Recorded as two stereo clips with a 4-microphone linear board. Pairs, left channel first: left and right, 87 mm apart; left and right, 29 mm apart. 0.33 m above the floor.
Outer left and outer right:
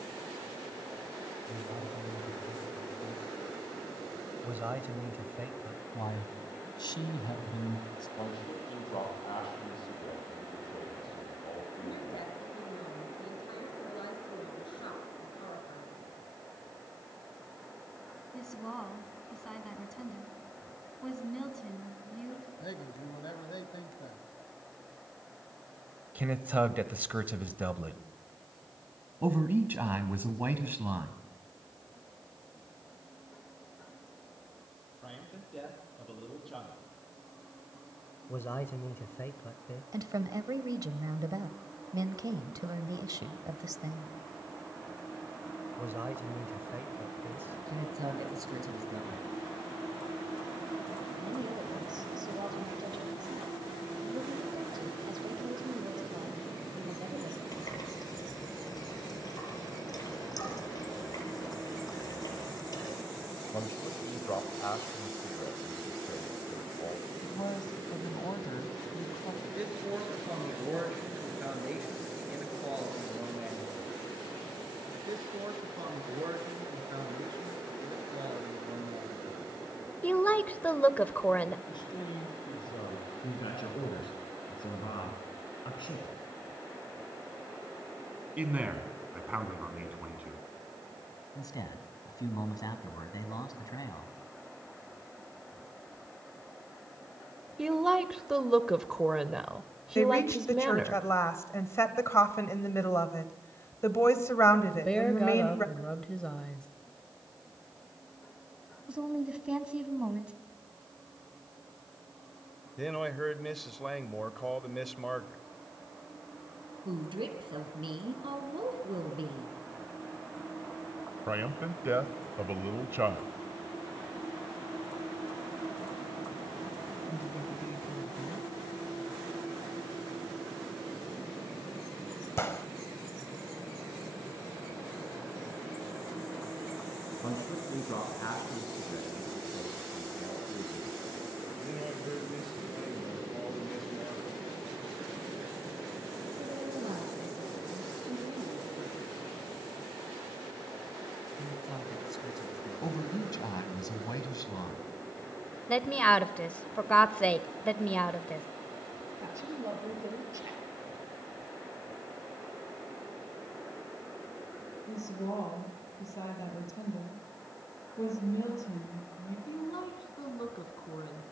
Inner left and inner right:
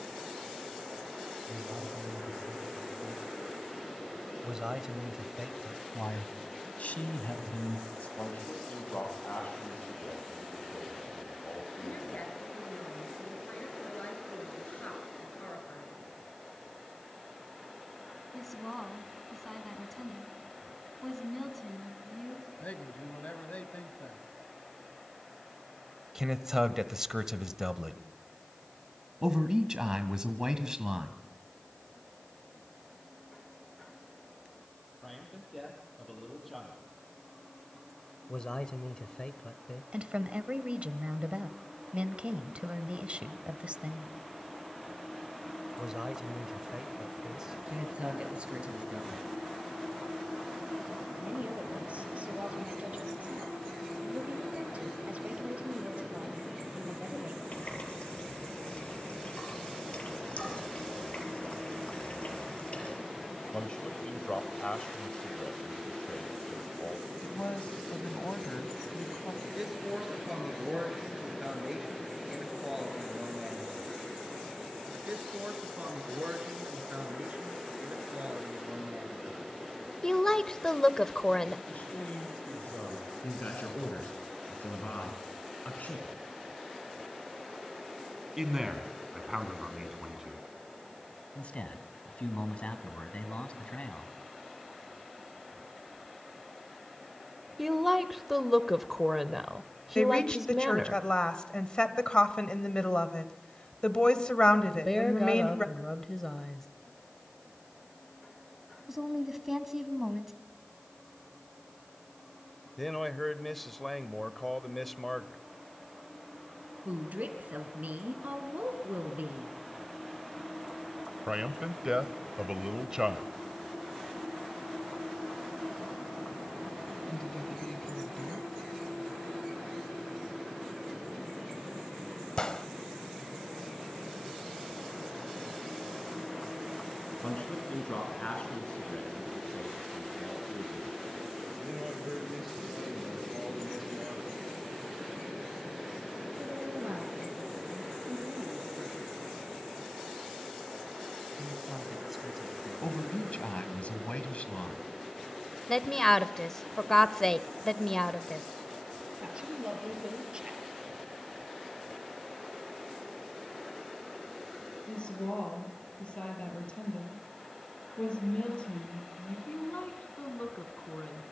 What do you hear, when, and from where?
1.5 s a man speaking: 80° right, 7 m
4.4 s a man speaking: 20° right (ahead or behind), 1.6 m
5.9 s a man speaking: 60° left (ahead or behind), 1.9 m
8.2 s a man speaking: 70° left (ahead or behind), 9.5 m
11.8 s a woman speaking: 65° left (ahead or behind), 6 m
18.3 s a woman speaking: 5° left (ahead or behind), 3.5 m
22.6 s a man speaking: 60° left (ahead or behind), 1.8 m
26.1 s a man speaking: 20° right (ahead or behind), 1.3 m
29.2 s a man speaking: 25° right (ahead or behind), 1.7 m
35.0 s a man speaking: 5° left (ahead or behind), 9 m
38.3 s a man speaking: 30° left (ahead or behind), 1.1 m
39.9 s a woman speaking: 45° right (ahead or behind), 1.3 m
45.8 s a man speaking: 25° right (ahead or behind), 1.3 m
47.7 s a man speaking: 45° right (ahead or behind), 6.5 m
51.2 s a woman speaking: 55° right (ahead or behind), 6 m
57.5 s a running tap: 45° left (ahead or behind), 6 m
63.5 s a man speaking: 35° left (ahead or behind), 1.6 m
67.2 s a woman speaking: 60° left (ahead or behind), 1.7 m
69.4 s a man speaking: 15° right (ahead or behind), 5.5 m
74.9 s a man speaking: 50° right (ahead or behind), 4 m
80.0 s a woman speaking: 20° left (ahead or behind), 0.9 m
81.7 s a man speaking: 60° left (ahead or behind), 7.5 m
83.2 s a man speaking: 65° left (ahead or behind), 4 m
88.4 s a man speaking: 15° right (ahead or behind), 3.5 m
91.3 s a man speaking: 50° left (ahead or behind), 2.5 m
97.6 s a woman speaking: 5° right (ahead or behind), 0.9 m
100.0 s a woman speaking: 35° left (ahead or behind), 1.7 m
104.7 s a woman speaking: 10° left (ahead or behind), 1.2 m
108.9 s a woman speaking: 15° right (ahead or behind), 2.5 m
112.8 s a man speaking: centre (ahead or behind), 1.0 m
116.8 s a woman speaking: 70° right (ahead or behind), 3.5 m
121.3 s a man speaking: 30° right (ahead or behind), 1.1 m
127.1 s a woman speaking: 30° left (ahead or behind), 2.5 m
132.4 s a gunshot: 30° left (ahead or behind), 0.6 m
137.2 s a man speaking: 40° left (ahead or behind), 3.5 m
141.6 s a man speaking: centre (ahead or behind), 6 m
146.4 s a woman speaking: 75° right (ahead or behind), 4 m
151.3 s a man speaking: 5° right (ahead or behind), 3 m
152.8 s a man speaking: 50° left (ahead or behind), 2.5 m
155.7 s a woman speaking: 15° left (ahead or behind), 0.9 m
159.2 s a woman speaking: 35° right (ahead or behind), 6.5 m
164.9 s a woman speaking: 40° left (ahead or behind), 8 m
169.5 s a woman speaking: 60° left (ahead or behind), 3 m